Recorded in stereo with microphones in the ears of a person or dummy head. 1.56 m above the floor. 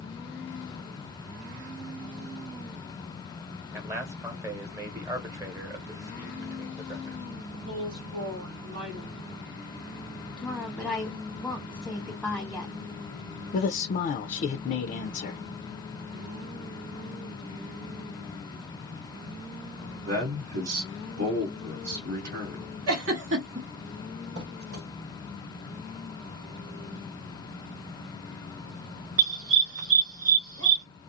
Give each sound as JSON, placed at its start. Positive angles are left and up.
{"t": 3.7, "sound": "a man speaking", "side_deg": -20, "distance_m": 0.9}
{"t": 7.5, "sound": "a woman speaking", "side_deg": -75, "distance_m": 1.1}
{"t": 10.4, "sound": "a woman speaking", "side_deg": 5, "distance_m": 1.3}
{"t": 13.5, "sound": "a man speaking", "side_deg": 50, "distance_m": 0.6}
{"t": 20.0, "sound": "a man speaking", "side_deg": -70, "distance_m": 1.1}
{"t": 22.9, "sound": "a giggle", "side_deg": -80, "distance_m": 1.4}
{"t": 24.4, "sound": "a squeak", "side_deg": -50, "distance_m": 1.4}
{"t": 29.2, "sound": "a dog barking", "side_deg": -45, "distance_m": 1.4}